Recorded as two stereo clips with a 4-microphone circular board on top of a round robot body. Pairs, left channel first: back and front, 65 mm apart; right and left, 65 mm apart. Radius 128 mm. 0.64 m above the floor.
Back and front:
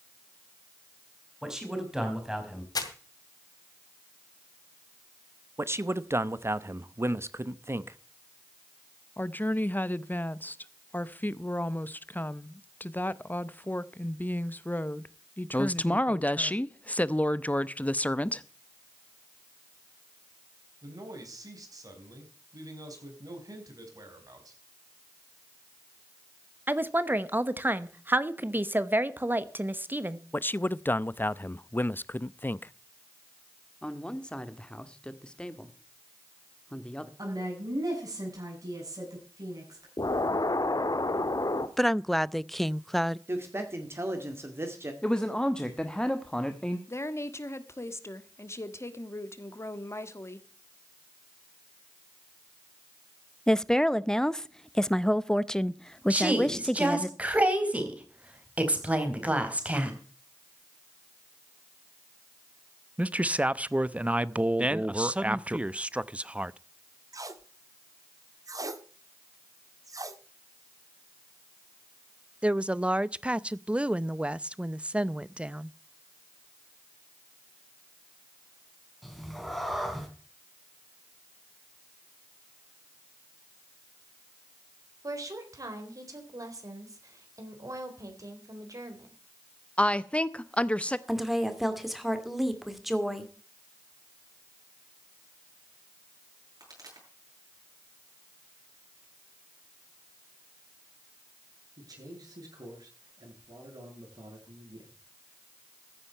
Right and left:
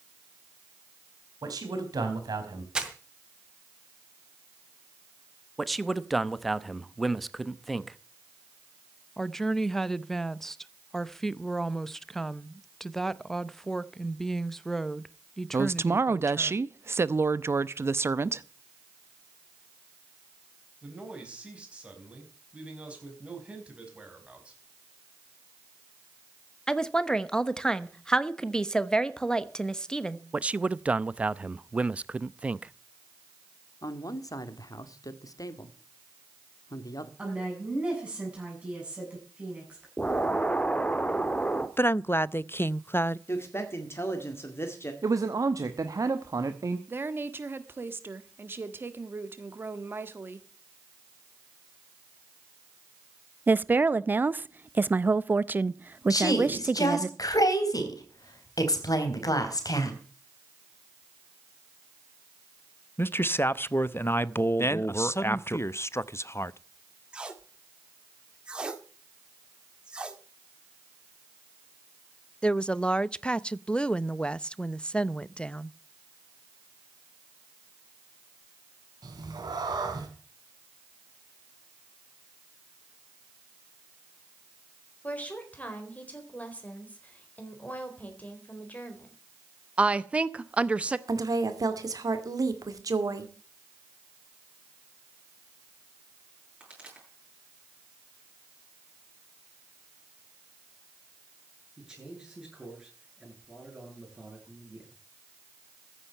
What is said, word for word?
What she would have done without him. What she would have done without him, Wemyss couldn't think. Our journey had advanced. Our feet were almost come to that odd fork in being's road. Goes tomorrow, does she? Said Lord George to the servant. The noise ceased suddenly, leaving us with no hint of its whereabouts. I was wondering all the time how you could be so very polite to Miss Stephen. What she would have done without him, Wemyss couldn't think. On one side of the house stood the stable. On the other... A magnificent idea, said the phoenix. But I'm glad they came, Cloud. To expect intelligence of this jet... It was an object that had upon it a... There nature had placed her, and she had taken root and grown mightily. This barrel of nails is my whole fortune, which She's I wish to give... She's just crazy, explained the glass cat. Mister Sapsworth and I bowled then over a sudden after fear struck his heart. There was a large patch of blue in the west when the sun went down. For a short time, he took lessons in oil painting from a German. I think under sec- Andrea felt his heart leap with joy. He changed his course and plodded on methodically again.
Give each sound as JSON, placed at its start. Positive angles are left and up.
{"t": 1.4, "sound": "a man speaking", "azimuth_deg": 80, "distance_m": 4.0}
{"t": 2.8, "sound": "crumpling", "azimuth_deg": 170, "distance_m": 2.0}
{"t": 5.6, "sound": "a man speaking", "azimuth_deg": 0, "distance_m": 1.1}
{"t": 9.2, "sound": "a woman speaking", "azimuth_deg": -170, "distance_m": 0.9}
{"t": 15.5, "sound": "a woman speaking", "azimuth_deg": 120, "distance_m": 0.8}
{"t": 20.8, "sound": "a man speaking", "azimuth_deg": 20, "distance_m": 4.5}
{"t": 26.7, "sound": "a woman speaking", "azimuth_deg": -20, "distance_m": 1.3}
{"t": 30.3, "sound": "a man speaking", "azimuth_deg": 145, "distance_m": 0.6}
{"t": 33.8, "sound": "a man speaking", "azimuth_deg": -105, "distance_m": 1.6}
{"t": 37.2, "sound": "a woman speaking", "azimuth_deg": 20, "distance_m": 8.0}
{"t": 40.0, "sound": "an explosion", "azimuth_deg": -165, "distance_m": 1.1}
{"t": 41.8, "sound": "a woman speaking", "azimuth_deg": -95, "distance_m": 0.5}
{"t": 43.3, "sound": "a man speaking", "azimuth_deg": -45, "distance_m": 2.0}
{"t": 45.0, "sound": "a man speaking", "azimuth_deg": 105, "distance_m": 1.4}
{"t": 46.9, "sound": "a woman speaking", "azimuth_deg": 140, "distance_m": 1.6}
{"t": 53.5, "sound": "a woman speaking", "azimuth_deg": 110, "distance_m": 0.7}
{"t": 56.1, "sound": "a woman speaking", "azimuth_deg": -70, "distance_m": 3.5}
{"t": 63.0, "sound": "a man speaking", "azimuth_deg": -60, "distance_m": 0.8}
{"t": 64.6, "sound": "a man speaking", "azimuth_deg": -65, "distance_m": 0.7}
{"t": 67.1, "sound": "tape being pulled", "azimuth_deg": 15, "distance_m": 1.7}
{"t": 72.4, "sound": "a woman speaking", "azimuth_deg": -40, "distance_m": 0.6}
{"t": 79.0, "sound": "a cat meowing", "azimuth_deg": 90, "distance_m": 2.5}
{"t": 85.0, "sound": "a woman speaking", "azimuth_deg": -25, "distance_m": 4.0}
{"t": 89.8, "sound": "a woman speaking", "azimuth_deg": 135, "distance_m": 0.8}
{"t": 91.1, "sound": "a woman speaking", "azimuth_deg": 85, "distance_m": 2.5}
{"t": 96.6, "sound": "a pop", "azimuth_deg": 15, "distance_m": 9.0}
{"t": 101.8, "sound": "a man speaking", "azimuth_deg": 10, "distance_m": 9.0}